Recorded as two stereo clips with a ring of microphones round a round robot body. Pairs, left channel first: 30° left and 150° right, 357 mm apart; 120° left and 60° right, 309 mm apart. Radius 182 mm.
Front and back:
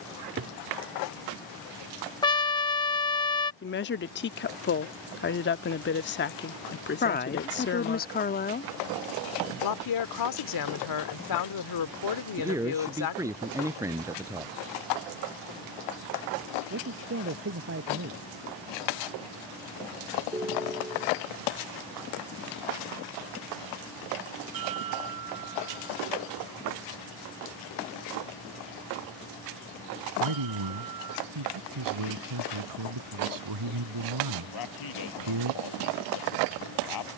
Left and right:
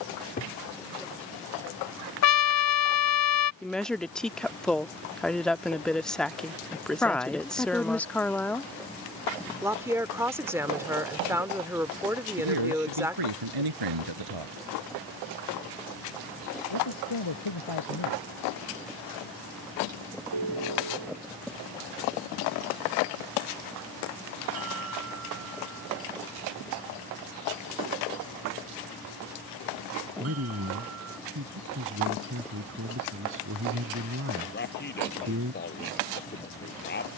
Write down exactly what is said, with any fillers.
He measured a teacup full, tied it up in a bit of sacking, and presented it. Sir, Miss Carlyle. LaPierre cross-examined her and found that her report of the interview should exactly be free from any fringe at the top. What does scandal signify to me? Rapide and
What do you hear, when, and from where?
0.1 s a cupboard door: 170° left
2.2 s a trumpet: 105° left
3.6 s a woman speaking: 35° left
7.0 s a woman speaking: 40° left
9.6 s a woman speaking: 20° left
12.4 s a man speaking: 70° right
16.7 s a man speaking: 150° left
20.3 s a ringtone: 70° right
24.5 s a bell: 115° right
30.2 s a man speaking: 115° right
34.5 s a man speaking: 65° left